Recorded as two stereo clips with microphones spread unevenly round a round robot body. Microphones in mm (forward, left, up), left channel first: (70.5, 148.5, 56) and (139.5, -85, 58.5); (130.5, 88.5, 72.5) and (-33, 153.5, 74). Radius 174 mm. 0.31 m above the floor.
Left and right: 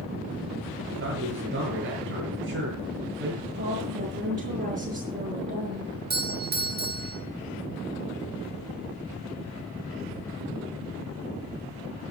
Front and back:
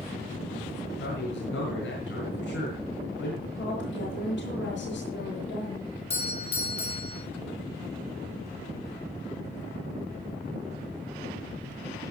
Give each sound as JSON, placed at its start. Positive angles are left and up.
{"t": 0.9, "sound": "a man speaking", "azimuth_deg": -40, "distance_m": 7.5}
{"t": 3.4, "sound": "a woman speaking", "azimuth_deg": -30, "distance_m": 5.5}
{"t": 6.1, "sound": "a doorbell", "azimuth_deg": -55, "distance_m": 2.5}